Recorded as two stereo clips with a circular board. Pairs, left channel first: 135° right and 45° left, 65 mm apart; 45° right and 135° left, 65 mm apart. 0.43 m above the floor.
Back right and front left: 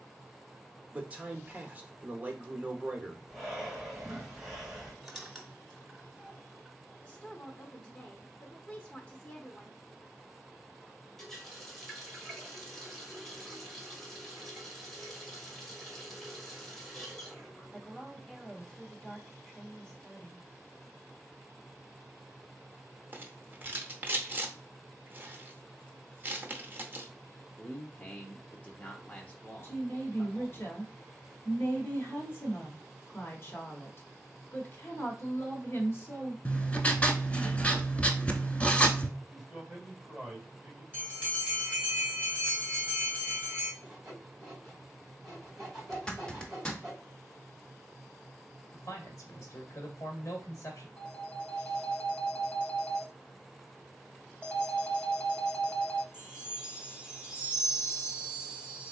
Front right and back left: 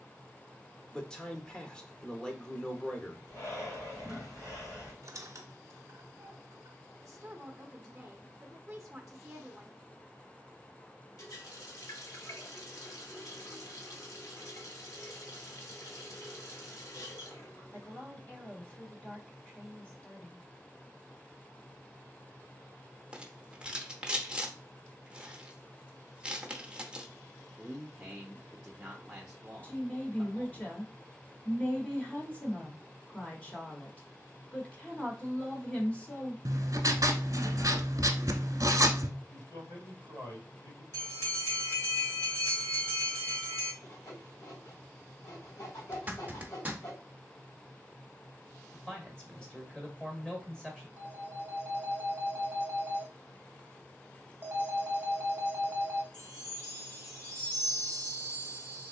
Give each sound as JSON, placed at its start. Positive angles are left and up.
{"t": 0.9, "sound": "a man speaking", "azimuth_deg": 15, "distance_m": 0.8}
{"t": 3.3, "sound": "breathing", "azimuth_deg": -40, "distance_m": 1.8}
{"t": 5.0, "sound": "a squeak", "azimuth_deg": 135, "distance_m": 0.9}
{"t": 7.0, "sound": "a woman speaking", "azimuth_deg": 180, "distance_m": 1.0}
{"t": 11.2, "sound": "a running tap", "azimuth_deg": -50, "distance_m": 1.1}
{"t": 17.7, "sound": "a woman speaking", "azimuth_deg": -70, "distance_m": 1.2}
{"t": 23.1, "sound": "a rattle", "azimuth_deg": 75, "distance_m": 0.7}
{"t": 27.6, "sound": "a man speaking", "azimuth_deg": -165, "distance_m": 0.8}
{"t": 29.6, "sound": "a woman speaking", "azimuth_deg": -105, "distance_m": 1.2}
{"t": 36.5, "sound": "writing", "azimuth_deg": 155, "distance_m": 0.7}
{"t": 39.2, "sound": "a man speaking", "azimuth_deg": -40, "distance_m": 2.5}
{"t": 40.9, "sound": "a bell", "azimuth_deg": -15, "distance_m": 2.5}
{"t": 43.8, "sound": "sawing", "azimuth_deg": -40, "distance_m": 3.0}
{"t": 45.9, "sound": "a zipper", "azimuth_deg": 165, "distance_m": 0.7}
{"t": 48.7, "sound": "a man speaking", "azimuth_deg": -120, "distance_m": 1.6}
{"t": 51.0, "sound": "a phone ringing", "azimuth_deg": 160, "distance_m": 1.0}
{"t": 56.1, "sound": "a chime", "azimuth_deg": -30, "distance_m": 2.0}